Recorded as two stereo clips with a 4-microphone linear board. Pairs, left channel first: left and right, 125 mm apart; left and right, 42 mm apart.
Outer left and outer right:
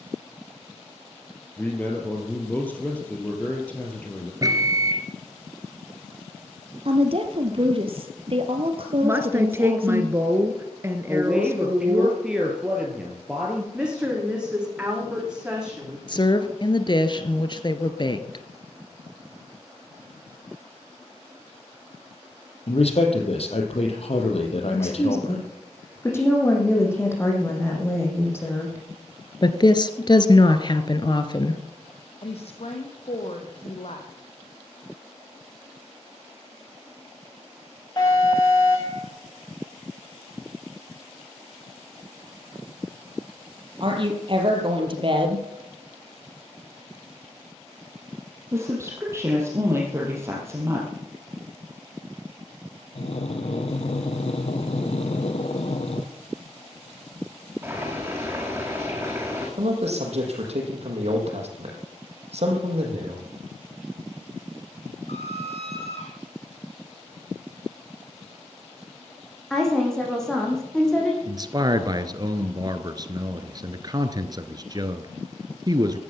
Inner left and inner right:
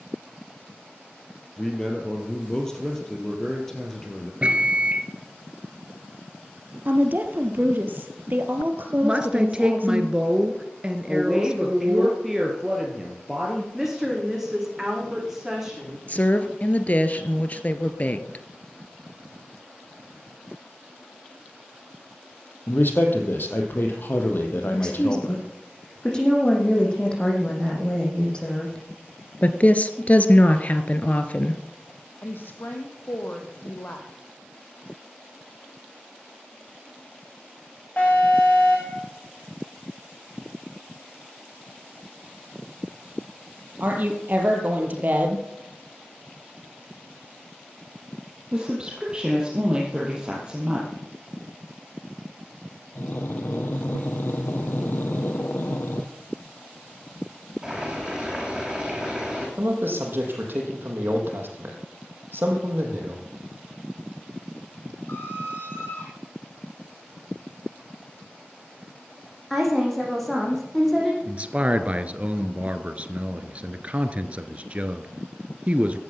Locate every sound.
1.6 s a man speaking: 15° left (ahead or behind), 2.5 m
4.4 s a microwave: 30° right (ahead or behind), 1.4 m
6.8 s a woman speaking: 50° right (ahead or behind), 2.0 m
9.0 s a woman speaking: 20° right (ahead or behind), 1.9 m
11.1 s a woman speaking: 5° right (ahead or behind), 2.5 m
13.7 s a woman speaking: 10° right (ahead or behind), 8.5 m
16.1 s a woman speaking: 40° left (ahead or behind), 1.6 m
22.7 s a man speaking: 60° left (ahead or behind), 3 m
24.7 s a woman speaking: 20° left (ahead or behind), 6 m
29.4 s a woman speaking: 40° left (ahead or behind), 1.4 m
32.2 s a woman speaking: 60° left (ahead or behind), 3.5 m
38.0 s an alarm: 35° left (ahead or behind), 9.5 m
43.8 s a woman speaking: 45° right (ahead or behind), 2.5 m
48.5 s a woman speaking: 25° right (ahead or behind), 3.5 m
53.0 s breathing: 60° left (ahead or behind), 1.5 m
57.6 s boiling: 20° right (ahead or behind), 9 m
59.6 s a man speaking: 60° right (ahead or behind), 4.5 m
65.1 s a squeak: 65° left (ahead or behind), 3.5 m
69.5 s a woman speaking: 5° left (ahead or behind), 4 m
71.3 s a man speaking: 35° right (ahead or behind), 1.3 m